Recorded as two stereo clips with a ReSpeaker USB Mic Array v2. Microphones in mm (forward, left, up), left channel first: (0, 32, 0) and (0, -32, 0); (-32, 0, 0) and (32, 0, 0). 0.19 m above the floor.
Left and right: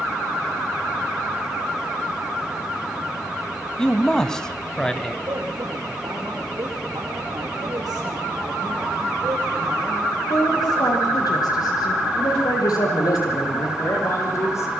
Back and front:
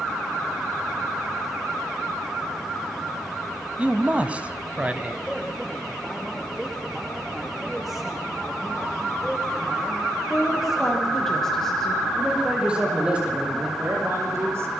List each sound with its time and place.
3.8 s a man speaking: 25° left, 1.4 m
5.3 s a man speaking: 80° right, 8.5 m
10.3 s a woman speaking: 95° left, 6 m
12.1 s a man speaking: 75° left, 7 m
13.8 s a man speaking: 45° left, 8.5 m